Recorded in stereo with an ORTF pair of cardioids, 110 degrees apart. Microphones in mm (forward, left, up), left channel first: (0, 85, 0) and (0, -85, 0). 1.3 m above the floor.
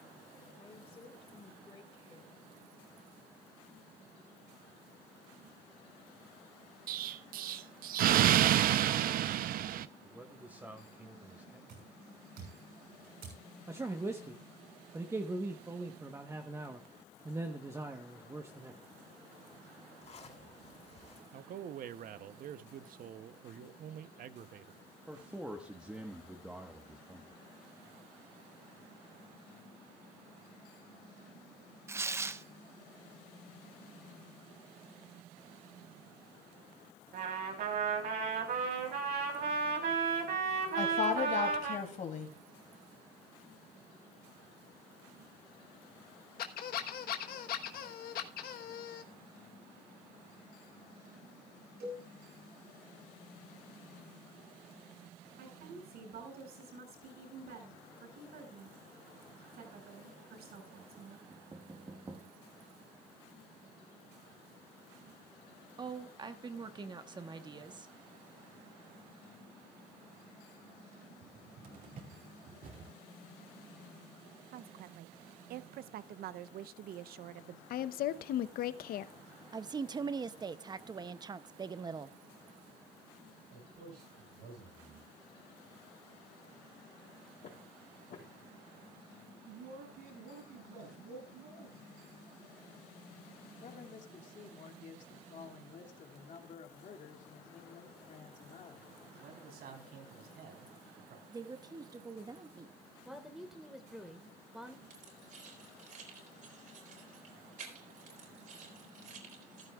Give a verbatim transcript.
Where did the sound came from his head? I tried whiskey, but it gave relief only for about half an hour, and then the desire was worse than ever. Now go away, Rattle. There's good soul, or you're only aggravated. Our Forrest examined the dial of his phone. I thought it out carefully. Baldos's must be even better, for he boogie, said Beverly, herself once more. Oh, I've been working out some ideas. Consequently, if prospective mothers wish to be assured of the... I observed him with great care. I've seen too many estates hacked away in chunks, big and little. Reverend Mister Seymour gives the following list of the number of murders in England, France, and Ireland. Whether the sound came from his head. They refused to go without me. While the mutiny was brewing, one...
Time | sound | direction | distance
0.6 | a woman speaking | 35° left | 4 m
6.9 | an explosion | 60° right | 0.6 m
10.0 | a man speaking | 10° right | 2 m
11.7 | footsteps | 65° right | 6.5 m
13.7 | a man speaking | 15° right | 1.1 m
20.0 | a zipper | 40° left | 5.5 m
21.3 | a man speaking | 55° right | 0.8 m
25.1 | a man speaking | 5° right | 1.3 m
31.9 | tearing paper | 15° right | 0.7 m
37.1 | a trumpet | 70° right | 3 m
40.8 | a woman speaking | 45° left | 3 m
46.4 | a squeak | 65° left | 1.2 m
51.8 | a cowbell | 70° right | 6.5 m
55.4 | a woman speaking | 65° right | 6 m
61.3 | knocking | 20° right | 1.4 m
65.8 | a woman speaking | 25° right | 1.2 m
71.2 | a cupboard door | 55° right | 2.5 m
74.5 | a woman speaking | 65° right | 0.6 m
77.7 | a woman speaking | 65° left | 0.8 m
79.5 | a woman speaking | 25° right | 0.6 m
83.5 | a man speaking | 65° right | 6 m
87.4 | footsteps | 55° left | 4.5 m
89.5 | a man speaking | 70° right | 6.5 m
93.6 | a man speaking | 50° left | 2.5 m
99.1 | a man speaking | 65° right | 4 m
101.3 | a woman speaking | 25° right | 1.4 m
103.0 | a woman speaking | straight ahead | 1.6 m
104.9 | keys jangling | 50° right | 4 m